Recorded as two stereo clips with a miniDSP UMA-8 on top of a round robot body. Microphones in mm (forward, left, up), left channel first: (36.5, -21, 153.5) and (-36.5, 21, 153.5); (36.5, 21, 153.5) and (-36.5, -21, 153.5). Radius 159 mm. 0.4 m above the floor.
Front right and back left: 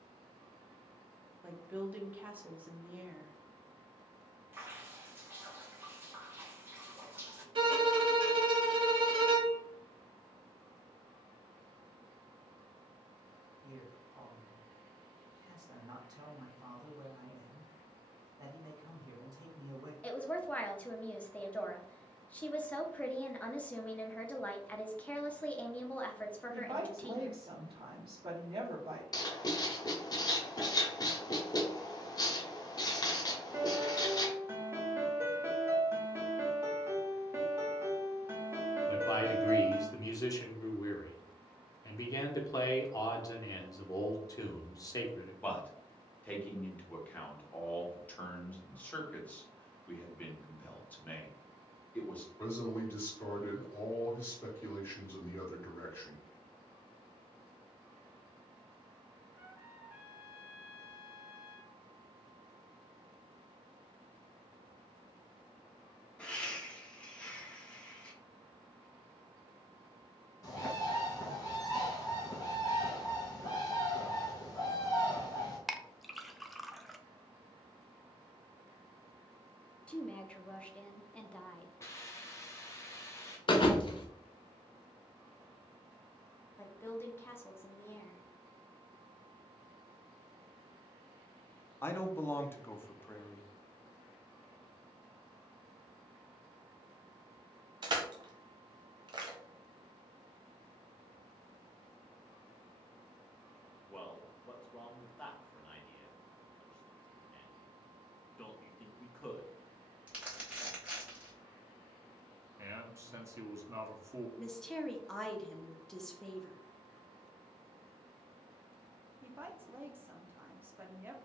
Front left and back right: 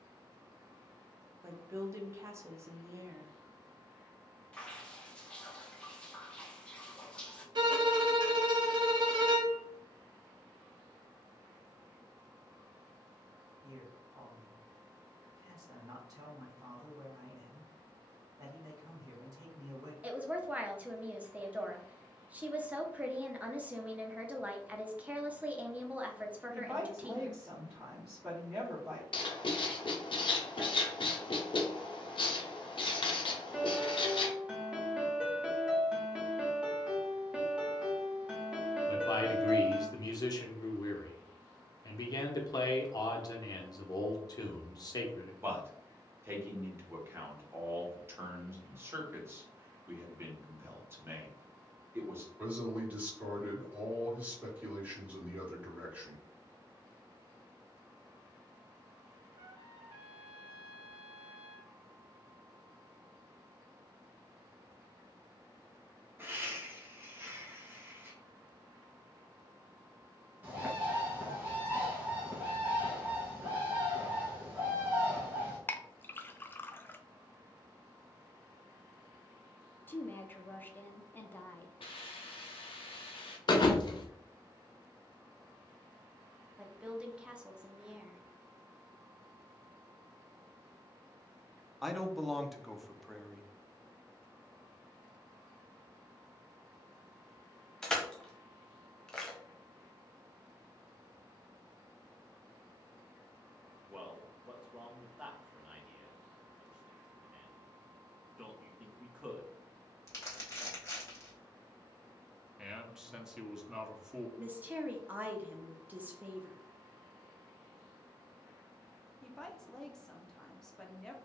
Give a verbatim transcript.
like building castles in the air. Here, follow me. Canst thou not tell my father where I am, that he may come here and take me away? It was worthwhile to amuse Theodora. She was so pretty and unassuming in her delight at his carelessly amiable efforts for her entertainment. He bites legs sometimes, but he never bites. But by degrees the musician grew weary, and began to play odds and ends of old tunes sacred. But, taking into account all the turns and circuits we had been compelled to make, it was presently discarded all his speculations in the other direction. Two magter rushed in and died. Like building castles in the air. I don't belong to Gopher Prairie. Well, what's wrong with that for an idea? Huxley demanded. Don't you think we could? And, since he was not a fool... Miss Terry eyed him with disfavor. He bites legs sometimes, but he never...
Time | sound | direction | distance
1.4 | a woman speaking | 155° right | 0.9 m
4.5 | dripping | 100° left | 1.2 m
7.5 | a violin | straight behind | 0.5 m
13.6 | a man speaking | straight behind | 2.0 m
20.0 | a woman speaking | 90° right | 1.0 m
26.5 | a woman speaking | 140° left | 1.7 m
29.1 | writing | 15° left | 0.9 m
33.5 | a piano | 145° left | 1.2 m
38.9 | a man speaking | 5° left | 1.1 m
45.4 | a man speaking | 95° right | 1.5 m
52.4 | a man speaking | 85° right | 2 m
59.4 | a trumpet | 145° right | 1.8 m
66.2 | laughter | 100° right | 1.4 m
70.4 | a bird | 80° right | 1.3 m
75.7 | a clink | 60° left | 0.6 m
79.9 | a woman speaking | 25° left | 0.8 m
81.8 | a hiss | 30° left | 0.8 m
83.5 | a thud | straight ahead | 0.6 m
86.6 | a woman speaking | 75° right | 0.9 m
91.8 | a man speaking | 60° right | 0.8 m
97.8 | crushing | 115° left | 0.8 m
103.9 | a man speaking | 90° right | 1.3 m
110.1 | crumpling | 80° left | 1.9 m
112.6 | a man speaking | 135° left | 1.0 m
114.4 | a woman speaking | 110° right | 0.9 m
119.2 | a woman speaking | 110° left | 0.9 m